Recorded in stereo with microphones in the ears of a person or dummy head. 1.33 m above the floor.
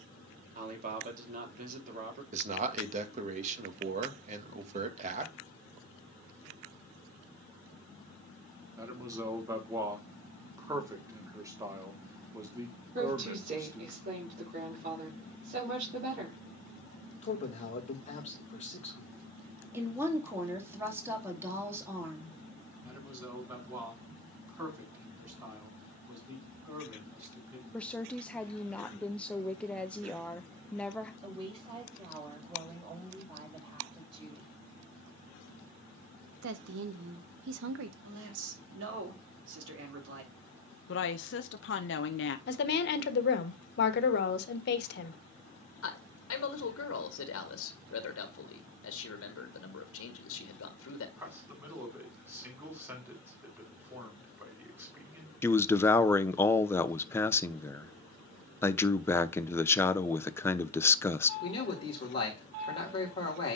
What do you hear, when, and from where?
0.6 s a man speaking: 50° right (ahead or behind), 2.5 m
2.3 s a man speaking: 45° right (ahead or behind), 1.4 m
8.8 s a man speaking: 10° right (ahead or behind), 1.7 m
12.9 s a woman speaking: 50° right (ahead or behind), 3.5 m
17.2 s a man speaking: 40° left (ahead or behind), 2.5 m
19.7 s a woman speaking: 15° right (ahead or behind), 2 m
22.8 s a man speaking: 20° right (ahead or behind), 5.5 m
27.7 s a woman speaking: 5° left (ahead or behind), 0.6 m
31.2 s a woman speaking: 35° right (ahead or behind), 5 m
36.4 s a woman speaking: 70° right (ahead or behind), 0.9 m
38.0 s a man speaking: 80° right, 2 m
40.9 s a woman speaking: 55° left (ahead or behind), 0.6 m
42.5 s a woman speaking: 65° left (ahead or behind), 1.4 m
45.8 s a man speaking: 75° left (ahead or behind), 1.5 m
51.2 s a man speaking: 5° right (ahead or behind), 3 m
55.4 s a man speaking: 10° left (ahead or behind), 0.7 m
61.4 s a man speaking: 30° left (ahead or behind), 2.5 m